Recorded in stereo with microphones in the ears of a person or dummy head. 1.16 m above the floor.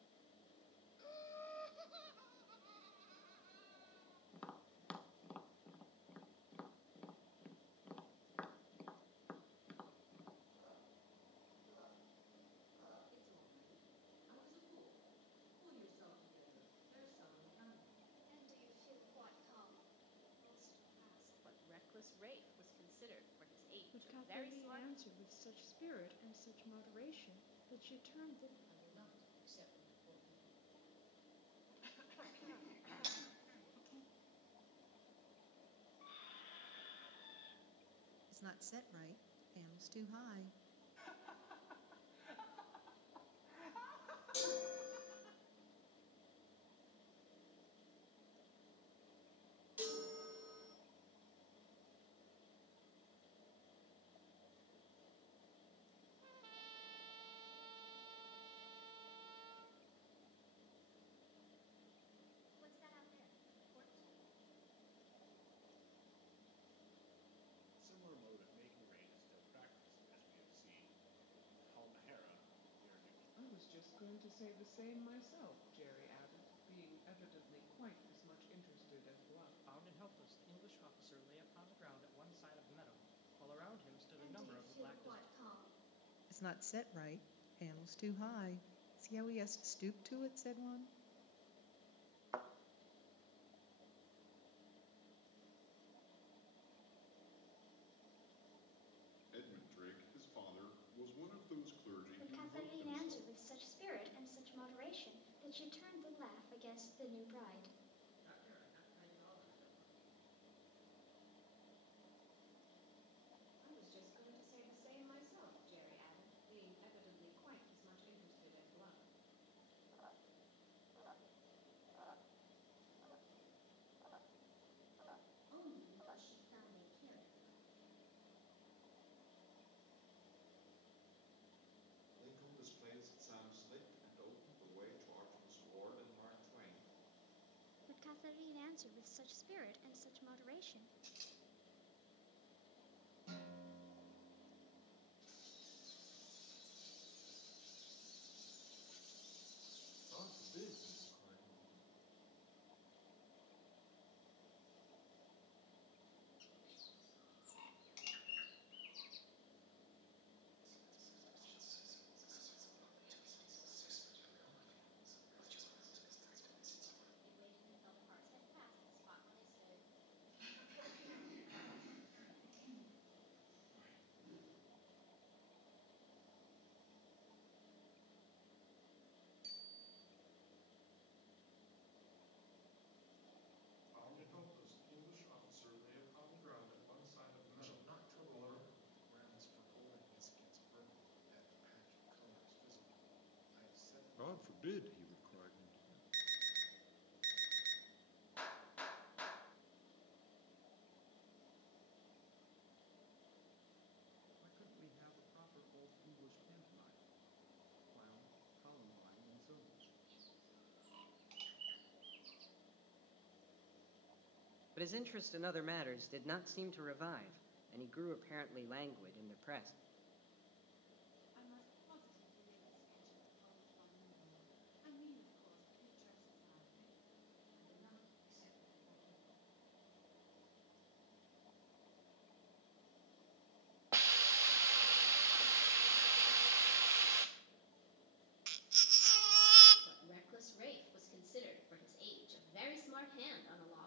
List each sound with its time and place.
1.0 s laughter: 20° left (ahead or behind), 1.3 m; by 4.2 s 65° right (ahead or behind), 1.9 m
4.3 s tapping: 10° left (ahead or behind), 0.5 m
10.5 s a squeak: 80° right, 7.5 m
13.1 s a woman speaking: 80° right, 6 m
18.3 s a woman speaking: 40° right (ahead or behind), 3.5 m
21.4 s a woman speaking: 10° right (ahead or behind), 1.0 m
23.9 s a woman speaking: 40° left (ahead or behind), 0.7 m
28.7 s a woman speaking: 35° right (ahead or behind), 5.5 m
31.7 s throat clearing: 15° left (ahead or behind), 1.2 m
33.0 s breaking glass: 30° right (ahead or behind), 7.5 m
36.0 s a squeak: 45° left (ahead or behind), 3.5 m
38.3 s a woman speaking: 70° right (ahead or behind), 0.8 m
41.0 s laughter: 5° left (ahead or behind), 2.5 m
44.3 s a chime: 35° left (ahead or behind), 1.7 m
49.8 s a chime: 5° right (ahead or behind), 1.0 m
56.2 s a trumpet: 25° right (ahead or behind), 0.8 m
62.6 s a woman speaking: 10° left (ahead or behind), 5 m
67.8 s a man speaking: 45° right (ahead or behind), 1.8 m
73.4 s a woman speaking: 45° left (ahead or behind), 1.2 m
79.7 s a man speaking: 5° right (ahead or behind), 1.5 m
84.2 s a woman speaking: 65° right (ahead or behind), 5.5 m
86.3 s a woman speaking: 45° left (ahead or behind), 0.5 m
92.3 s a thud: 15° right (ahead or behind), 0.9 m
99.3 s a man speaking: 60° left (ahead or behind), 2.5 m
102.2 s a woman speaking: centre (ahead or behind), 5 m
108.2 s a man speaking: 60° right (ahead or behind), 4 m
113.6 s a woman speaking: 25° right (ahead or behind), 4 m
119.9 s a squeak: 5° right (ahead or behind), 1.2 m
125.5 s a woman speaking: 75° right (ahead or behind), 2.5 m
132.2 s a man speaking: 55° right (ahead or behind), 4 m
137.9 s a woman speaking: 65° right (ahead or behind), 0.6 m
141.0 s a camera shutter: 50° right (ahead or behind), 8.5 m
143.3 s a guitar: 75° right (ahead or behind), 6.5 m
145.2 s a bird: centre (ahead or behind), 4 m
150.1 s a man speaking: 25° left (ahead or behind), 3.5 m
156.4 s a bird: 65° left (ahead or behind), 1.5 m
160.7 s whispering: 55° right (ahead or behind), 1.1 m
167.2 s a woman speaking: 25° right (ahead or behind), 3 m
170.3 s throat clearing: 45° right (ahead or behind), 6.5 m
174.2 s a whoosh: 80° right, 3.5 m
179.4 s a bicycle bell: 50° right (ahead or behind), 3 m
183.9 s a man speaking: 75° right (ahead or behind), 8.5 m
187.5 s a man speaking: 80° right, 3.5 m
194.2 s a man speaking: 45° left (ahead or behind), 1.0 m
196.1 s an alarm: 45° right (ahead or behind), 1.3 m
198.4 s a gunshot: 15° left (ahead or behind), 1.1 m
204.4 s a man speaking: 60° right (ahead or behind), 1.7 m
209.8 s a bird: 35° right (ahead or behind), 1.1 m
214.8 s a man speaking: 15° right (ahead or behind), 0.8 m
221.3 s a woman speaking: 70° left (ahead or behind), 2.5 m
227.5 s a woman speaking: 30° right (ahead or behind), 9 m
233.9 s a hiss: 15° right (ahead or behind), 1.1 m
238.5 s a baby crying: 60° right (ahead or behind), 0.5 m
239.8 s a woman speaking: 30° left (ahead or behind), 2.5 m